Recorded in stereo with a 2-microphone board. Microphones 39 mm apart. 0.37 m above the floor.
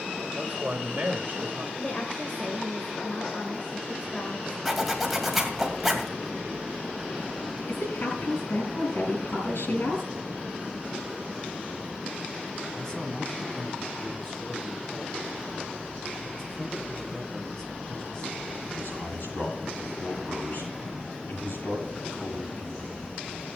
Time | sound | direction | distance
0.3 | a man speaking | 45° right (ahead or behind) | 1.6 m
1.8 | a woman speaking | 40° left (ahead or behind) | 1.6 m
4.7 | a zipper | 5° right (ahead or behind) | 2.5 m
7.7 | a woman speaking | 55° left (ahead or behind) | 5.5 m
12.7 | a man speaking | 20° left (ahead or behind) | 2.5 m
18.8 | a man speaking | 60° left (ahead or behind) | 6.5 m